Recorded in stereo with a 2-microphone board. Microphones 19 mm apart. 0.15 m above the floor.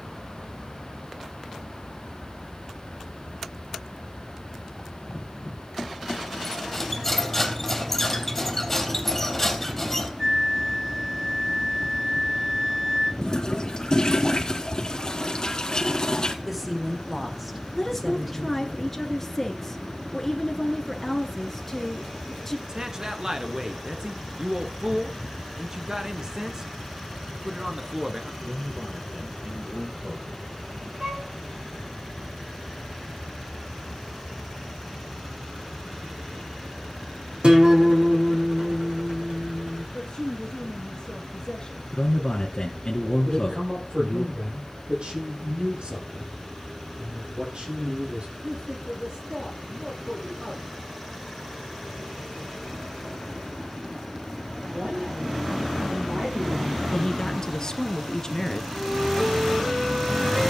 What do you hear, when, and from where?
6.4 s cutlery clinking: 15° left (ahead or behind), 3 m
10.2 s a flute: 30° right (ahead or behind), 1.8 m
13.2 s a toilet flushing: 40° left (ahead or behind), 2 m
16.4 s a woman speaking: 10° right (ahead or behind), 5 m
17.8 s a woman speaking: 15° left (ahead or behind), 1.7 m
22.7 s a man speaking: 30° right (ahead or behind), 1.6 m
28.4 s a man speaking: 40° right (ahead or behind), 5 m
31.0 s a violin: 55° right (ahead or behind), 7 m
37.4 s a guitar: 70° right (ahead or behind), 4 m
39.9 s a woman speaking: 40° left (ahead or behind), 2 m
41.9 s a man speaking: 40° left (ahead or behind), 2 m
43.2 s a man speaking: 70° right (ahead or behind), 7 m
48.4 s a man speaking: 50° right (ahead or behind), 7 m
54.7 s a woman speaking: 75° right (ahead or behind), 6 m
56.9 s a woman speaking: 35° left (ahead or behind), 1.5 m
58.7 s a flute: 80° right, 5.5 m